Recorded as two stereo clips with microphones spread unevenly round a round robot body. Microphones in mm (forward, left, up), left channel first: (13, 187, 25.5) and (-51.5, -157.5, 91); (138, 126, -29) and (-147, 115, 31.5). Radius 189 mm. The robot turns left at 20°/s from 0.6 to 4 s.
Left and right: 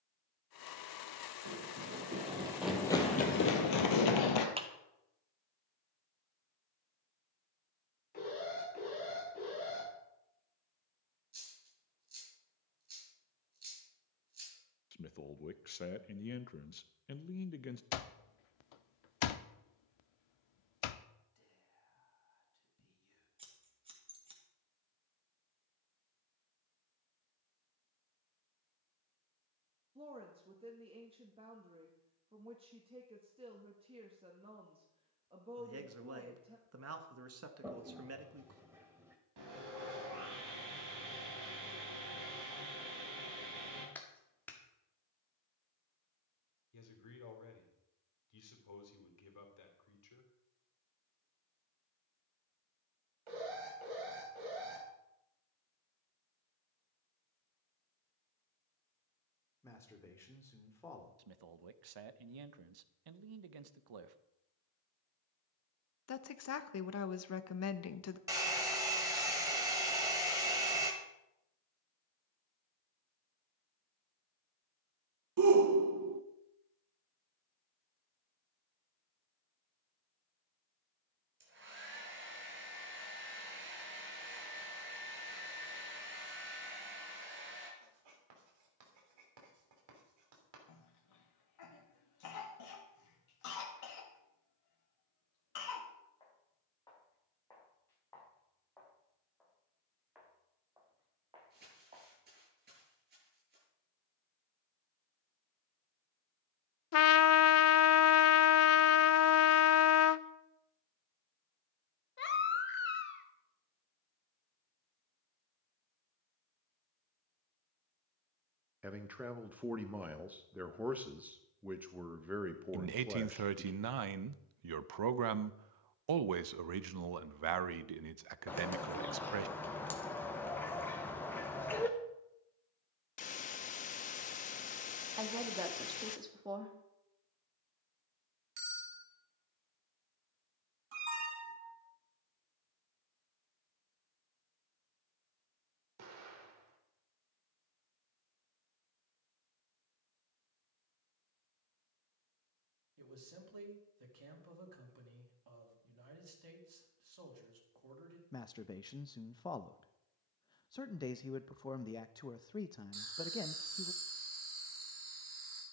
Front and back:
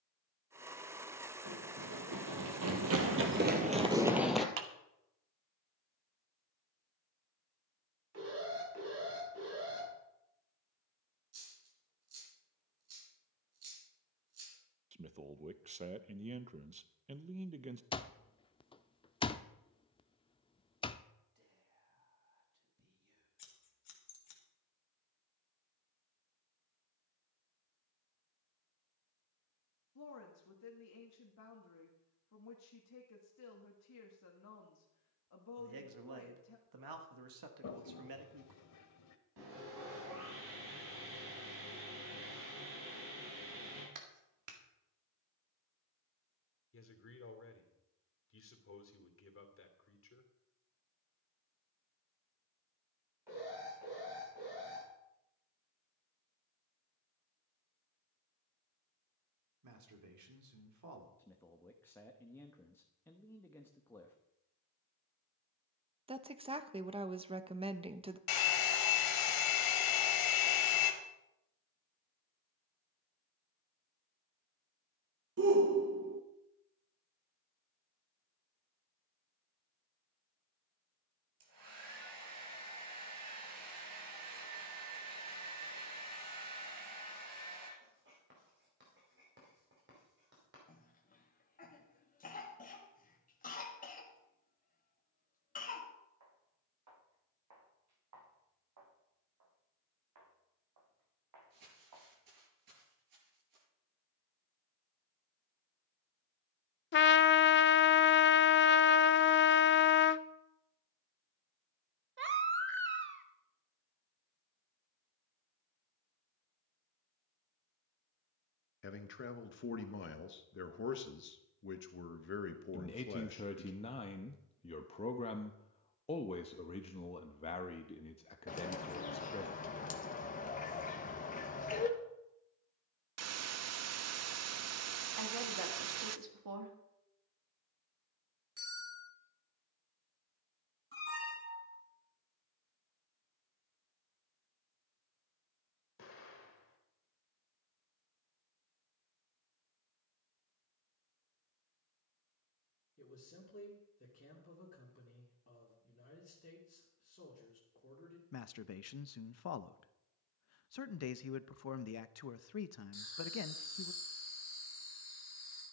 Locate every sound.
1.4 s running footsteps: 140° right, 3 m; by 4.5 s 95° left, 1.9 m
4.6 s a clap: straight behind, 1.2 m
8.1 s an alarm: 145° left, 5.5 m
11.3 s a dropped coin: 165° right, 4 m
14.9 s a man speaking: 110° left, 0.7 m
17.9 s an alarm clock: 80° left, 0.7 m
21.4 s whispering: 130° left, 4.5 m
23.4 s scissors: 20° right, 2 m
29.9 s a woman speaking: 20° right, 1.3 m
35.6 s a man speaking: 155° right, 1.3 m
37.6 s a toilet flushing: 30° right, 0.9 m
39.4 s sawing: 140° right, 4 m
44.0 s a clap: 165° left, 2 m
46.7 s a man speaking: 45° left, 2.5 m
53.3 s an alarm: 95° right, 3.5 m
59.6 s a man speaking: 160° left, 2.5 m
61.2 s a man speaking: 75° right, 0.8 m
66.1 s a woman speaking: 105° left, 1.0 m
68.3 s a hair dryer: 25° right, 1.5 m
75.4 s a shout: 125° right, 0.9 m
81.4 s a hair dryer: 155° right, 3 m
87.8 s writing: 115° right, 3 m
90.7 s a cough: 55° left, 1.9 m
96.2 s footsteps: 160° left, 8 m; by 102.5 s 160° right, 3 m
101.5 s crumpling: 165° right, 9 m
106.9 s a trumpet: 40° left, 0.5 m
112.2 s a baby crying: 145° left, 1.3 m
118.8 s a man speaking: 5° right, 1.0 m
122.7 s a man speaking: 65° right, 0.6 m
128.5 s a bird: 10° left, 1.1 m
133.2 s a hiss: 150° left, 0.5 m
135.2 s a woman speaking: straight behind, 2.0 m
138.6 s a bell: 95° right, 3.5 m
140.9 s an alarm: 115° right, 6.5 m
146.0 s an explosion: 60° right, 1.2 m
153.0 s a man speaking: 65° right, 2.5 m
158.3 s a man speaking: 5° left, 0.5 m
162.9 s laughter: 65° right, 2.5 m